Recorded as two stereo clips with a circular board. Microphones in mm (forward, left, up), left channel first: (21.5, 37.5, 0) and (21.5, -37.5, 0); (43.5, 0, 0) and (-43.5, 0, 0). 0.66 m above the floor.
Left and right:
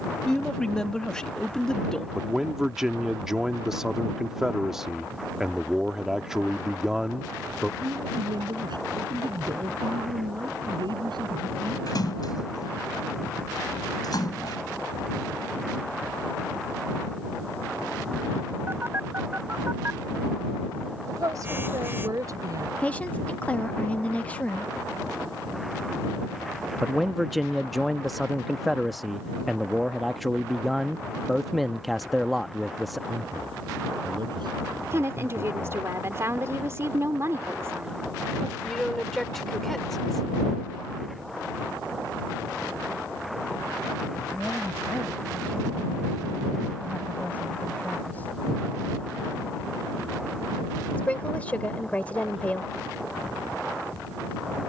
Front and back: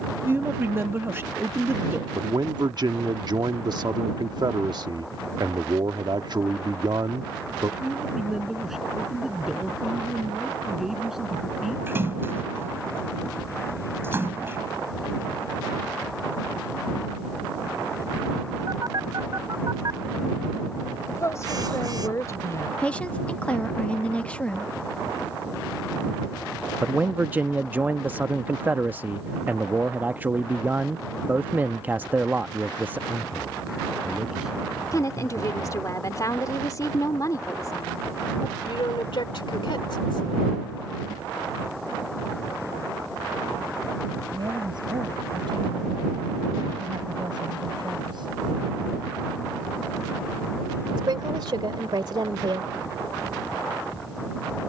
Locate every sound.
0.2 s a man speaking: 160° left
2.1 s a man speaking: 175° right
7.8 s a man speaking: 95° right
11.9 s a splash: 115° left
18.7 s a phone buzzing: 150° right
21.1 s a woman speaking: 55° right
22.8 s a woman speaking: 50° left
26.8 s a man speaking: straight behind
33.1 s a man speaking: 100° right
34.9 s a woman speaking: 45° right
38.6 s a woman speaking: 5° left
44.3 s a woman speaking: 155° left
51.0 s a woman speaking: 160° left